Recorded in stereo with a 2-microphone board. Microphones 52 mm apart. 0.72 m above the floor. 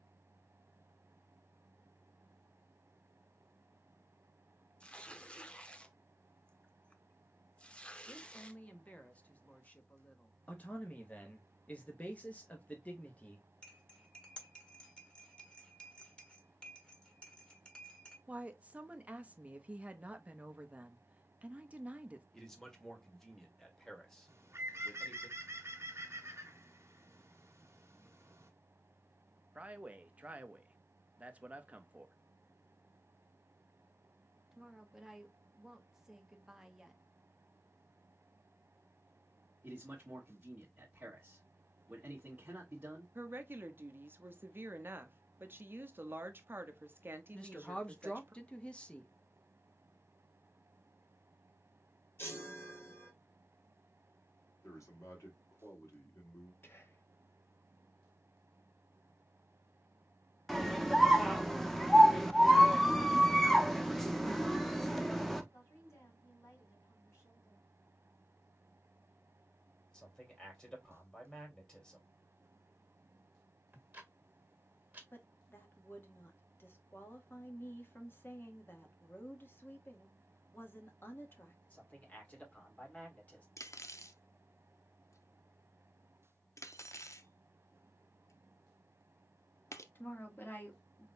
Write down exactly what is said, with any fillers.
This only embarrassed his lordship a little. Autonomy, then, is the basis of the dignity. Why, someone asked me if he had not been over them, and I denied it. It is much more convenient at Paris. With anything... Try away, try away. That's what I've come for. Tomorrow, but I won't say goodbye yet. It is much more convenient at Paris. When anything cannot be done... Her regular duties were severe enough, but she used a large part of her scanty leisure... Mister Hobbs dropped into his seat. There is a magic quality in mood. Something acted upon by magnetism. But that would not disqualify me from saying that road sweeping was an unattractive... Something acted upon by magnetism. Tomorrow, but I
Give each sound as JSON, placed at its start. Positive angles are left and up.
{"t": 4.8, "sound": "tearing paper", "side_deg": 20, "distance_m": 0.5}
{"t": 8.1, "sound": "a woman speaking", "side_deg": 25, "distance_m": 0.8}
{"t": 10.5, "sound": "a man speaking", "side_deg": 30, "distance_m": 0.8}
{"t": 13.6, "sound": "cutlery clinking", "side_deg": 15, "distance_m": 1.3}
{"t": 18.3, "sound": "a woman speaking", "side_deg": -25, "distance_m": 0.7}
{"t": 22.3, "sound": "a man speaking", "side_deg": 10, "distance_m": 1.4}
{"t": 24.3, "sound": "a bird", "side_deg": -55, "distance_m": 1.5}
{"t": 29.6, "sound": "a man speaking", "side_deg": -25, "distance_m": 0.6}
{"t": 34.5, "sound": "a woman speaking", "side_deg": -10, "distance_m": 1.0}
{"t": 39.6, "sound": "a man speaking", "side_deg": -30, "distance_m": 1.4}
{"t": 43.1, "sound": "a woman speaking", "side_deg": -40, "distance_m": 0.8}
{"t": 47.3, "sound": "a woman speaking", "side_deg": 20, "distance_m": 0.7}
{"t": 52.2, "sound": "a chime", "side_deg": 50, "distance_m": 2.5}
{"t": 54.6, "sound": "a man speaking", "side_deg": 75, "distance_m": 2.5}
{"t": 56.6, "sound": "whispering", "side_deg": 50, "distance_m": 1.0}
{"t": 60.5, "sound": "a scream", "side_deg": 5, "distance_m": 0.8}
{"t": 65.5, "sound": "a woman speaking", "side_deg": 70, "distance_m": 3.0}
{"t": 69.9, "sound": "a man speaking", "side_deg": 20, "distance_m": 3.0}
{"t": 73.7, "sound": "ticking", "side_deg": -30, "distance_m": 1.6}
{"t": 75.1, "sound": "a woman speaking", "side_deg": 45, "distance_m": 1.2}
{"t": 81.7, "sound": "a man speaking", "side_deg": 30, "distance_m": 2.0}
{"t": 83.6, "sound": "cutlery clinking", "side_deg": 70, "distance_m": 0.6}
{"t": 90.0, "sound": "a woman speaking", "side_deg": 40, "distance_m": 1.4}